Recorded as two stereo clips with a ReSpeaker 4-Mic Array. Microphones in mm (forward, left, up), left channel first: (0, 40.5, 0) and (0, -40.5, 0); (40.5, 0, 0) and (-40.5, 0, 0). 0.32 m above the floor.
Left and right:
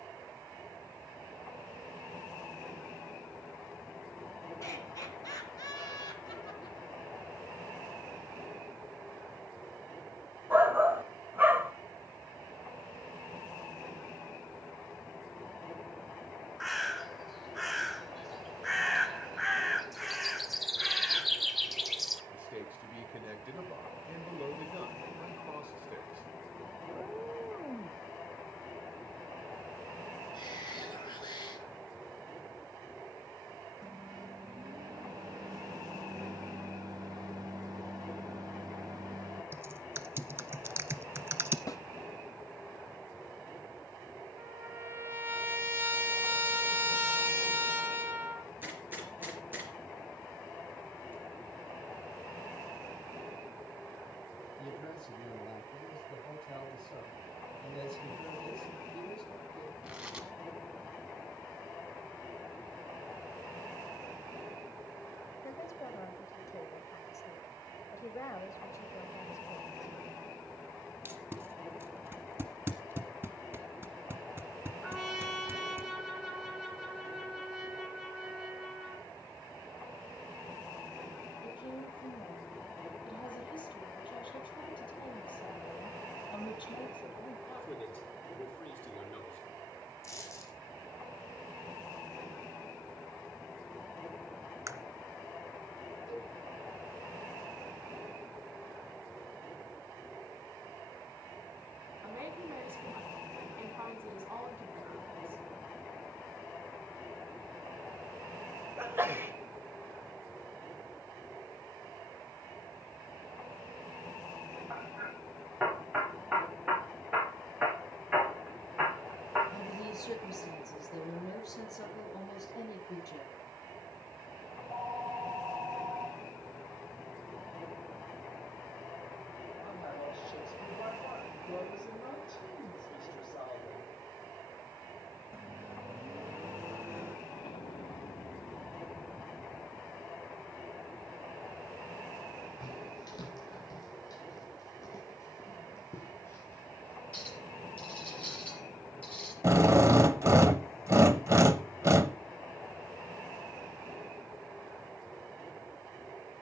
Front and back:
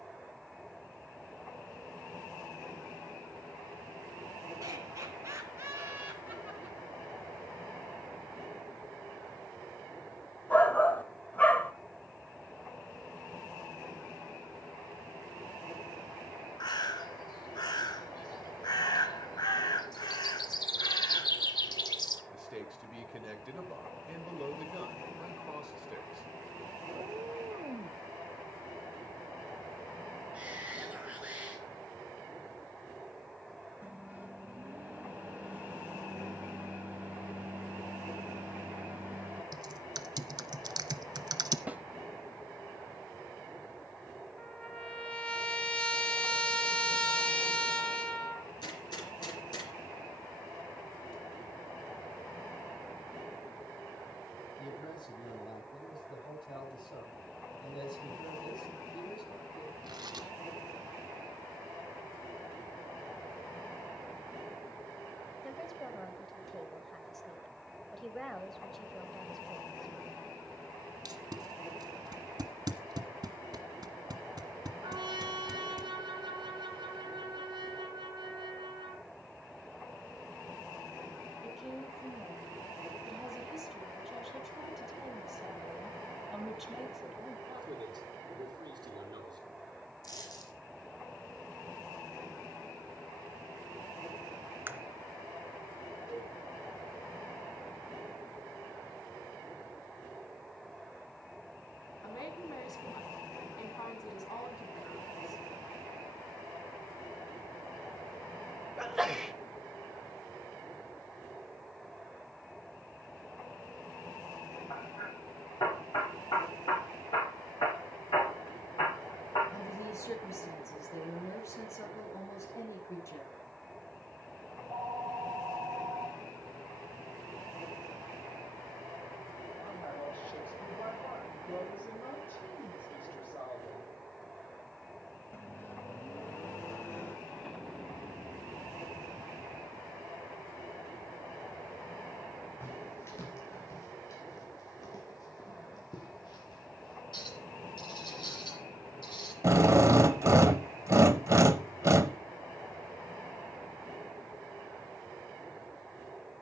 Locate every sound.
4.6 s laughter: 135° left, 3.5 m; by 7.1 s 105° left, 3.5 m
10.5 s a shout: 50° right, 1.0 m
16.6 s a bird: straight ahead, 0.9 m
22.3 s a man speaking: 115° right, 1.4 m
26.9 s a cat meowing: 170° right, 0.6 m
30.3 s a shout: 110° left, 4 m
33.8 s a microwave: 115° right, 1.2 m
39.5 s typing on a keyboard: 150° right, 0.5 m
41.7 s a snare drum: 115° left, 0.6 m
44.4 s a trumpet: 65° right, 1.5 m
48.6 s a gunshot: 25° right, 3.5 m
54.6 s a man speaking: 10° left, 8 m
59.8 s tearing paper: 170° right, 1.8 m
65.4 s a woman speaking: 90° left, 1.2 m
71.0 s tape being pulled: 150° right, 1.5 m
74.8 s a trumpet: straight behind, 3 m
81.4 s a woman speaking: 95° left, 7 m
87.5 s a man speaking: 155° left, 4.5 m
90.0 s a dropped coin: 40° left, 3 m
94.7 s a crack: 125° right, 0.7 m
96.1 s a cowbell: 45° left, 7.5 m
102.0 s a woman speaking: 30° right, 3 m
108.8 s a sneeze: 105° right, 1.1 m
114.7 s hammering: 15° right, 4.5 m
119.5 s a woman speaking: 50° left, 4.5 m
124.5 s a phone ringing: 85° left, 6 m
129.6 s a woman speaking: 65° left, 7.5 m
135.3 s a microwave: 45° right, 1.2 m
137.2 s an explosion: 85° left, 0.5 m
142.6 s footsteps: 60° left, 5 m; by 147.0 s 25° left, 4.5 m
147.1 s a clink: 15° left, 6 m
149.4 s a drill: 135° right, 0.6 m